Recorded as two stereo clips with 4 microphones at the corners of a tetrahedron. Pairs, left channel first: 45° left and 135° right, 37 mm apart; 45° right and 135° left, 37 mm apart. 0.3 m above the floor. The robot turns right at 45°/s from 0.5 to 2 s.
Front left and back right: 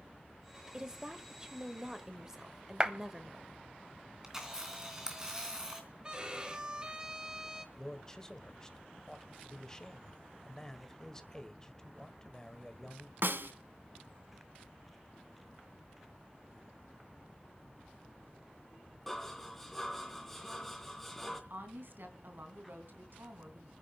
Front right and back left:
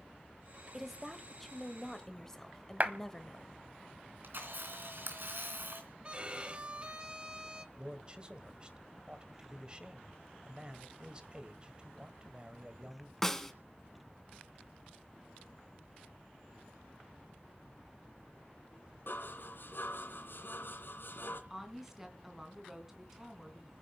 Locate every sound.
0.7 s a woman speaking: 145° right, 1.3 m; by 3.5 s 90° right, 1.3 m
2.8 s a clap: 165° left, 1.1 m
4.2 s a camera shutter: 150° left, 3.5 m
6.0 s a violin: 175° left, 1.7 m
7.8 s a man speaking: 105° left, 1.5 m
13.2 s a snare drum: 125° right, 1.1 m
19.1 s dishes clattering: 35° right, 2 m
21.5 s a woman speaking: 145° right, 3 m